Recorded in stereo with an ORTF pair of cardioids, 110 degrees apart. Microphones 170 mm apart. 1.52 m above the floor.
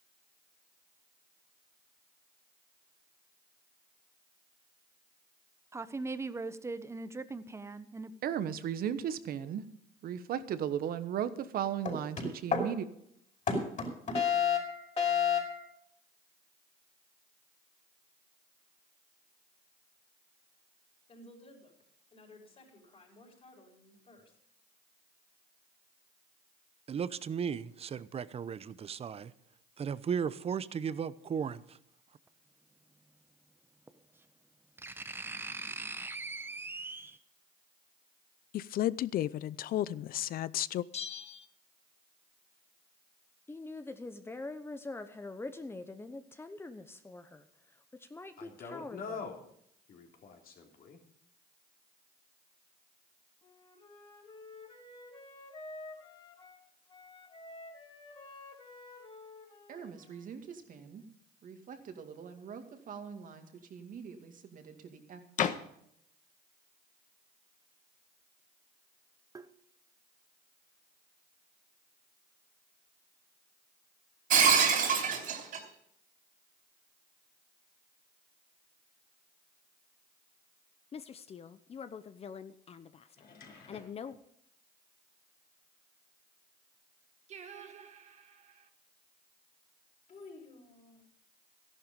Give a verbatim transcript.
Coffee may be roasted in a dripping pan. In a Aramis resumed his pen, reflected a little, and wrote the following lines, which he immediately... Denzil did look, and uttered a second cry more startling than the first. It looks to me, said Breckenridge with a sigh, that if we are forced to give up Corinth... He fled to David and told him the sad story. He knew that his very reserve had originated in a tenderness for her, which might be I don't know, he replied simply. Aramis resumed his pen, reflected a little, and wrote the following lines, which he immediately submitted to the F. Mister Steele, you are both a villain and a bastard, and have no...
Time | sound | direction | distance
5.7 | a woman speaking | 15° right | 1.0 m
8.2 | a woman speaking | 60° right | 1.1 m
11.8 | knocking | 45° left | 5.5 m
14.2 | a fire alarm | 35° left | 4 m
21.1 | a woman speaking | 40° left | 5 m
26.9 | a man speaking | 35° right | 0.7 m
32.3 | writing | 15° right | 0.9 m
38.5 | a woman speaking | 60° left | 0.6 m
40.9 | a bell | 40° left | 1.1 m
43.5 | a woman speaking | 15° left | 0.9 m
48.4 | a man speaking | 60° left | 3.5 m
53.4 | a flute | 30° left | 4 m
59.7 | a woman speaking | 50° right | 2 m
65.4 | a door slam | 50° left | 1.2 m
69.3 | tapping | 20° right | 0.9 m
74.3 | breaking glass | 60° right | 3.5 m
80.9 | a woman speaking | 35° left | 0.7 m
83.2 | a drawer | 60° left | 5 m
87.3 | singing | 45° right | 1.6 m
90.1 | a child speaking | 50° left | 4.5 m